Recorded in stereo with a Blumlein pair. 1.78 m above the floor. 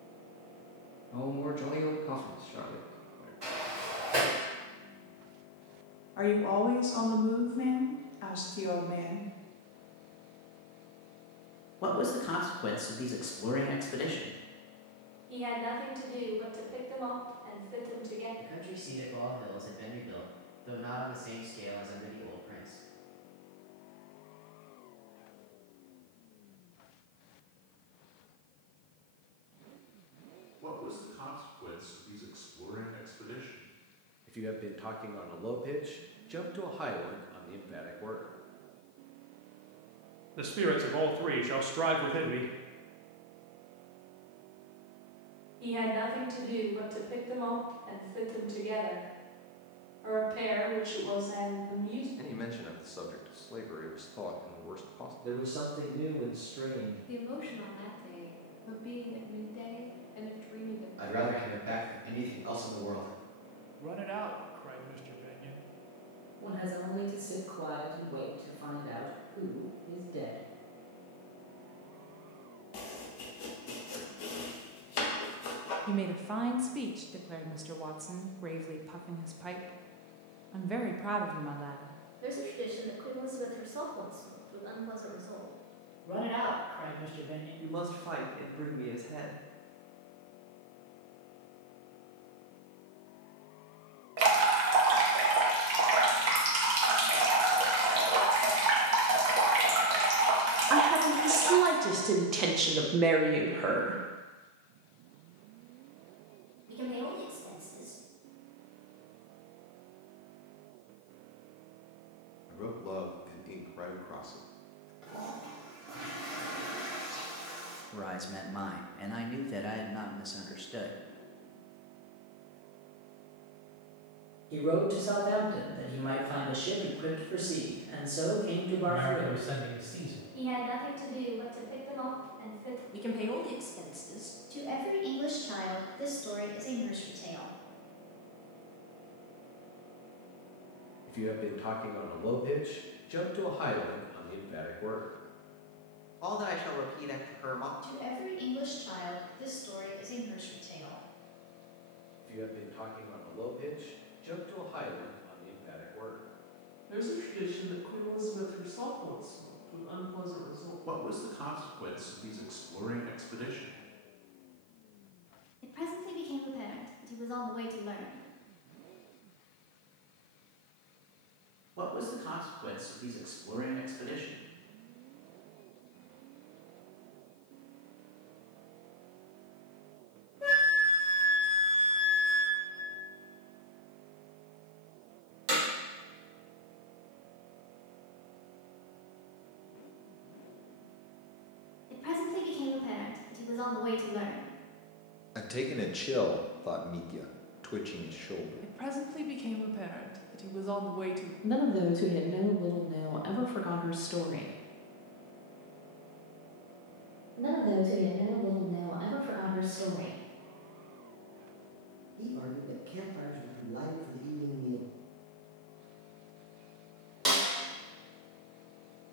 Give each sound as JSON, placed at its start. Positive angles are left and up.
{"t": 1.1, "sound": "a man speaking", "azimuth_deg": 45, "distance_m": 0.8}
{"t": 3.4, "sound": "a sliding door", "azimuth_deg": -30, "distance_m": 1.7}
{"t": 6.2, "sound": "a woman speaking", "azimuth_deg": 55, "distance_m": 0.7}
{"t": 11.8, "sound": "a man speaking", "azimuth_deg": 40, "distance_m": 0.7}
{"t": 15.3, "sound": "a woman speaking", "azimuth_deg": -40, "distance_m": 1.7}
{"t": 18.4, "sound": "a man speaking", "azimuth_deg": -30, "distance_m": 2.0}
{"t": 30.6, "sound": "a man speaking", "azimuth_deg": -40, "distance_m": 1.7}
{"t": 34.3, "sound": "a man speaking", "azimuth_deg": -10, "distance_m": 0.6}
{"t": 40.4, "sound": "a man speaking", "azimuth_deg": -40, "distance_m": 0.6}
{"t": 45.6, "sound": "a woman speaking", "azimuth_deg": -35, "distance_m": 1.7}
{"t": 52.2, "sound": "a man speaking", "azimuth_deg": 20, "distance_m": 0.6}
{"t": 55.2, "sound": "a man speaking", "azimuth_deg": -40, "distance_m": 0.6}
{"t": 57.1, "sound": "a woman speaking", "azimuth_deg": 40, "distance_m": 0.9}
{"t": 61.0, "sound": "a man speaking", "azimuth_deg": -65, "distance_m": 1.0}
{"t": 63.8, "sound": "a man speaking", "azimuth_deg": -35, "distance_m": 0.5}
{"t": 66.4, "sound": "a man speaking", "azimuth_deg": -60, "distance_m": 1.2}
{"t": 72.7, "sound": "chopping", "azimuth_deg": 45, "distance_m": 0.6}
{"t": 75.9, "sound": "a woman speaking", "azimuth_deg": -15, "distance_m": 0.5}
{"t": 82.2, "sound": "a woman speaking", "azimuth_deg": -50, "distance_m": 0.8}
{"t": 86.0, "sound": "a man speaking", "azimuth_deg": 15, "distance_m": 1.1}
{"t": 87.6, "sound": "a man speaking", "azimuth_deg": -30, "distance_m": 0.8}
{"t": 94.2, "sound": "dripping", "azimuth_deg": -45, "distance_m": 0.7}
{"t": 100.7, "sound": "a woman speaking", "azimuth_deg": -30, "distance_m": 0.6}
{"t": 106.7, "sound": "a woman speaking", "azimuth_deg": -45, "distance_m": 1.4}
{"t": 112.5, "sound": "a man speaking", "azimuth_deg": 40, "distance_m": 0.6}
{"t": 115.0, "sound": "a toilet flushing", "azimuth_deg": -20, "distance_m": 1.5}
{"t": 117.9, "sound": "a man speaking", "azimuth_deg": 5, "distance_m": 0.6}
{"t": 124.5, "sound": "a man speaking", "azimuth_deg": -45, "distance_m": 1.7}
{"t": 128.9, "sound": "a man speaking", "azimuth_deg": -30, "distance_m": 1.7}
{"t": 130.3, "sound": "a woman speaking", "azimuth_deg": -70, "distance_m": 1.7}
{"t": 132.9, "sound": "a woman speaking", "azimuth_deg": 10, "distance_m": 0.8}
{"t": 134.5, "sound": "a woman speaking", "azimuth_deg": 15, "distance_m": 1.2}
{"t": 141.1, "sound": "a man speaking", "azimuth_deg": 50, "distance_m": 0.7}
{"t": 146.2, "sound": "a man speaking", "azimuth_deg": 40, "distance_m": 0.6}
{"t": 147.8, "sound": "a woman speaking", "azimuth_deg": 45, "distance_m": 1.2}
{"t": 152.2, "sound": "a man speaking", "azimuth_deg": -55, "distance_m": 1.4}
{"t": 156.9, "sound": "a woman speaking", "azimuth_deg": -5, "distance_m": 1.4}
{"t": 160.8, "sound": "a man speaking", "azimuth_deg": -20, "distance_m": 1.0}
{"t": 165.6, "sound": "a woman speaking", "azimuth_deg": 30, "distance_m": 0.8}
{"t": 171.8, "sound": "a man speaking", "azimuth_deg": -55, "distance_m": 1.3}
{"t": 180.4, "sound": "a flute", "azimuth_deg": -5, "distance_m": 0.9}
{"t": 185.5, "sound": "hammering", "azimuth_deg": -40, "distance_m": 1.3}
{"t": 191.9, "sound": "a woman speaking", "azimuth_deg": 35, "distance_m": 1.1}
{"t": 195.3, "sound": "a man speaking", "azimuth_deg": 15, "distance_m": 0.5}
{"t": 198.6, "sound": "a woman speaking", "azimuth_deg": 0, "distance_m": 0.5}
{"t": 201.4, "sound": "a woman speaking", "azimuth_deg": 35, "distance_m": 0.6}
{"t": 207.4, "sound": "a woman speaking", "azimuth_deg": -55, "distance_m": 0.7}
{"t": 212.2, "sound": "a man speaking", "azimuth_deg": -65, "distance_m": 1.0}
{"t": 217.2, "sound": "a snare drum", "azimuth_deg": -15, "distance_m": 1.3}